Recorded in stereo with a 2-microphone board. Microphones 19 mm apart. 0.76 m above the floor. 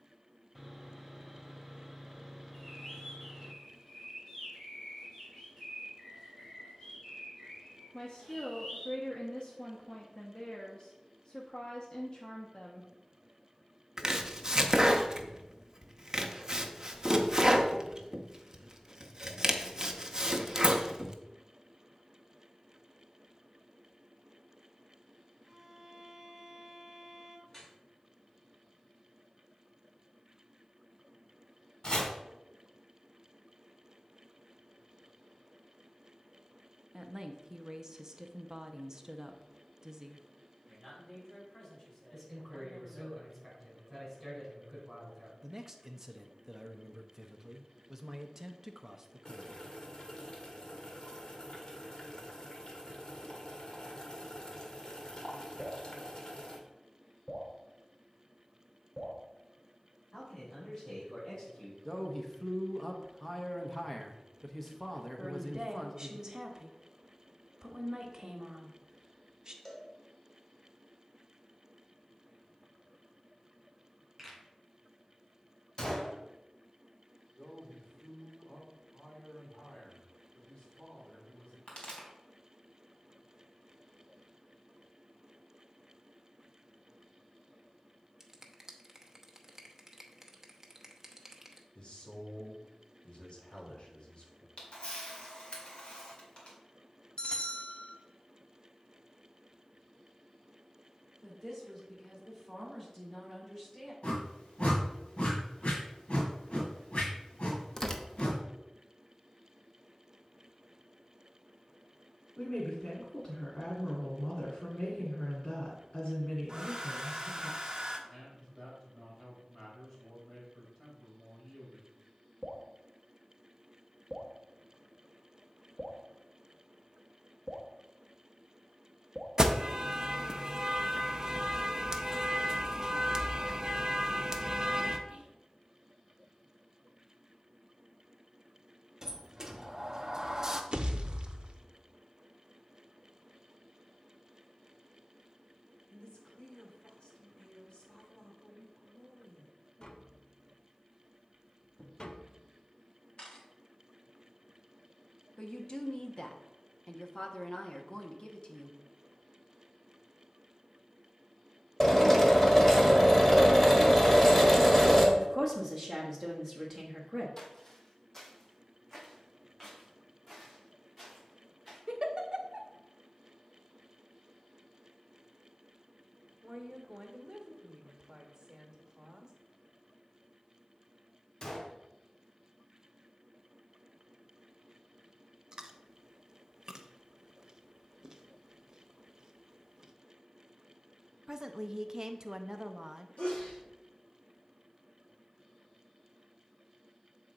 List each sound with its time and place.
0.6 s sawing: 5° right (ahead or behind), 0.9 m
2.5 s a bird: 30° left (ahead or behind), 2.5 m
7.9 s a woman speaking: 45° left (ahead or behind), 0.8 m
14.0 s chopping: 30° right (ahead or behind), 0.6 m
20.6 s a clunk: 65° right (ahead or behind), 0.7 m
25.5 s a violin: 10° right (ahead or behind), 2 m
27.5 s dripping: 15° left (ahead or behind), 2 m
31.8 s chopping: 40° left (ahead or behind), 1.5 m
36.9 s a woman speaking: 25° right (ahead or behind), 0.6 m
40.7 s a man speaking: 30° left (ahead or behind), 3.5 m
42.1 s a man speaking: centre (ahead or behind), 3.5 m
45.4 s a man speaking: 20° right (ahead or behind), 0.5 m
49.2 s boiling: 45° left (ahead or behind), 1.4 m
55.6 s dripping: 10° left (ahead or behind), 3.5 m
60.1 s a man speaking: 25° left (ahead or behind), 3.5 m
61.9 s a man speaking: 15° left (ahead or behind), 0.9 m
65.2 s a woman speaking: 25° right (ahead or behind), 1.1 m
69.7 s a cowbell: 20° left (ahead or behind), 1.4 m
74.2 s a pop: 5° right (ahead or behind), 3.5 m
75.8 s a gunshot: 40° left (ahead or behind), 2.0 m
77.4 s a man speaking: 60° left (ahead or behind), 2.5 m
81.7 s a pop: 70° left (ahead or behind), 3 m
88.2 s a finger snap: 15° right (ahead or behind), 0.8 m
91.8 s a man speaking: 55° left (ahead or behind), 1.6 m
94.6 s a camera shutter: 60° left (ahead or behind), 2 m
97.2 s a bell: 50° left (ahead or behind), 1.0 m
101.2 s a woman speaking: 15° left (ahead or behind), 3 m
104.0 s a whoosh: 70° left (ahead or behind), 1.9 m
107.8 s tearing paper: 30° left (ahead or behind), 0.7 m
112.4 s a woman speaking: 45° left (ahead or behind), 1.9 m
116.5 s a hair dryer: 35° right (ahead or behind), 0.8 m
118.1 s a man speaking: 20° left (ahead or behind), 3.5 m
122.4 s dripping: 15° right (ahead or behind), 0.9 m
129.4 s an alarm: 30° right (ahead or behind), 0.5 m
135.1 s whispering: 60° right (ahead or behind), 0.9 m
139.0 s a sliding door: 25° right (ahead or behind), 0.6 m
140.7 s a pop: 60° right (ahead or behind), 0.7 m
145.9 s a woman speaking: 55° left (ahead or behind), 1.9 m
149.8 s tapping: 45° left (ahead or behind), 0.6 m
153.2 s a camera shutter: 55° left (ahead or behind), 1.9 m
155.4 s a woman speaking: 50° left (ahead or behind), 0.9 m
161.8 s a drill: 20° left (ahead or behind), 1.4 m
165.2 s a woman speaking: 5° left (ahead or behind), 1.1 m
167.4 s footsteps: 25° left (ahead or behind), 1.4 m; by 171.8 s 15° left (ahead or behind), 4 m
171.9 s a giggle: 45° right (ahead or behind), 0.7 m
176.4 s a woman speaking: 35° right (ahead or behind), 1.2 m
181.4 s a gunshot: 35° left (ahead or behind), 1.1 m
185.5 s chewing: 30° right (ahead or behind), 0.6 m
191.3 s a woman speaking: 25° right (ahead or behind), 0.5 m
193.2 s a sneeze: 70° left (ahead or behind), 2 m